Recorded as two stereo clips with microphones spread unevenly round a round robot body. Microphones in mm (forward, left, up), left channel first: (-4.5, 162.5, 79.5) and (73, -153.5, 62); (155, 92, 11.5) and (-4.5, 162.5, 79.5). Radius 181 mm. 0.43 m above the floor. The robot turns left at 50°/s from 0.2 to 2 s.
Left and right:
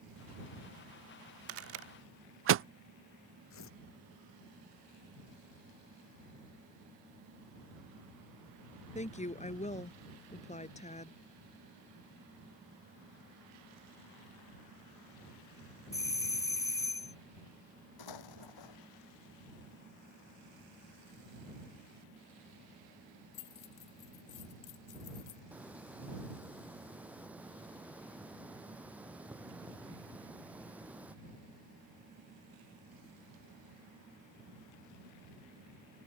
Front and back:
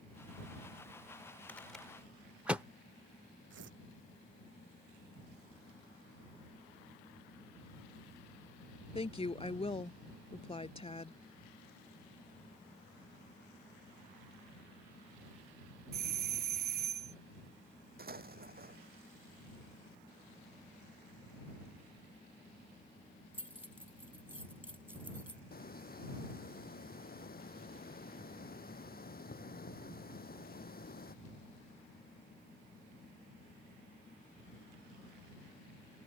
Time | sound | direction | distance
1.5 | a rattle | 70° right | ?
3.5 | tearing paper | 160° left | ?
8.9 | a woman speaking | 35° left | ?
15.9 | a doorbell | 175° right | ?
18.0 | an explosion | 130° left | ?
23.3 | keys jangling | 70° left | ?
25.5 | a hiss | 10° left | ?